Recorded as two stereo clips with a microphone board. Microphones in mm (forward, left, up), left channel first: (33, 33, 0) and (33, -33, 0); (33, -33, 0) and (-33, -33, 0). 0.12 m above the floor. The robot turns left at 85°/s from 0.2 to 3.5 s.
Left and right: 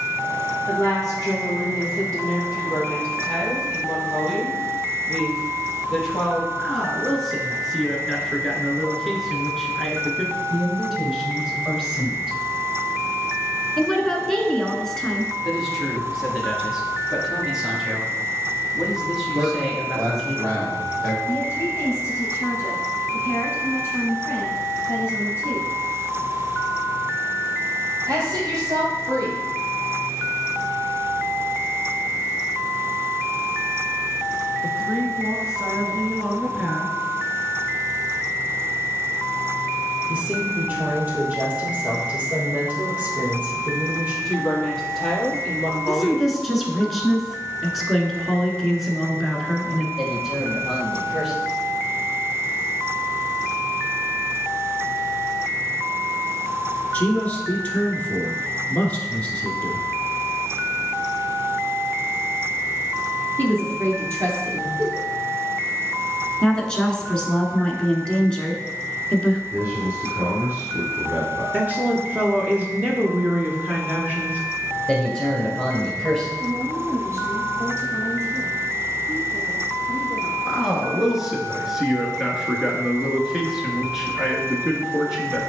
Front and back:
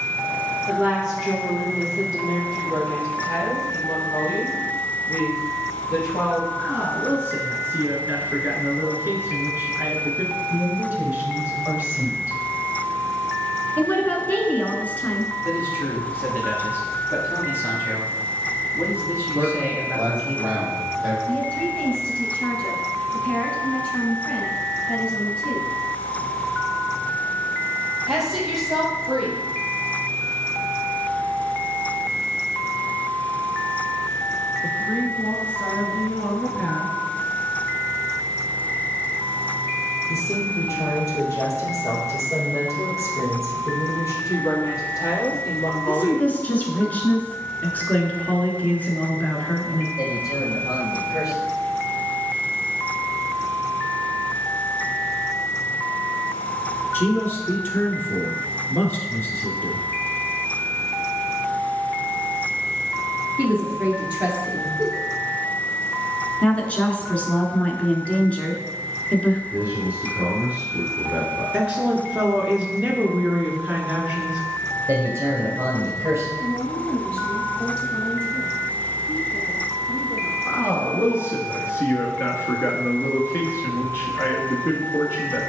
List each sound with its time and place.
0.7 s a woman speaking: 135° left, 3 m; by 2.4 s 15° right, 3 m
2.5 s a woman speaking: 70° left, 3.5 m; by 6.5 s 15° right, 3.5 m
6.6 s a man speaking: 175° right, 1.9 m
10.5 s a woman speaking: 155° right, 1.7 m
13.8 s a woman speaking: 20° left, 1.2 m
15.4 s a man speaking: 10° right, 2 m
19.4 s a man speaking: 110° right, 3.5 m
21.3 s a woman speaking: 60° left, 1.8 m
28.1 s a woman speaking: 95° right, 3 m
34.6 s a woman speaking: 30° right, 1.2 m
40.1 s a woman speaking: 30° right, 3 m
44.2 s a woman speaking: 5° left, 3 m
45.9 s a woman speaking: 5° left, 1.3 m
50.0 s a man speaking: straight ahead, 2.5 m
56.9 s a man speaking: 35° left, 1.4 m
63.4 s a woman speaking: 120° right, 1.7 m
64.8 s a giggle: 125° right, 3 m
66.4 s a woman speaking: 30° left, 1.1 m
69.5 s a man speaking: 130° right, 1.6 m
71.5 s a woman speaking: 125° right, 1.3 m
74.9 s a man speaking: 160° right, 1.3 m
76.4 s a woman speaking: 65° right, 2.0 m
80.5 s a man speaking: 10° right, 1.4 m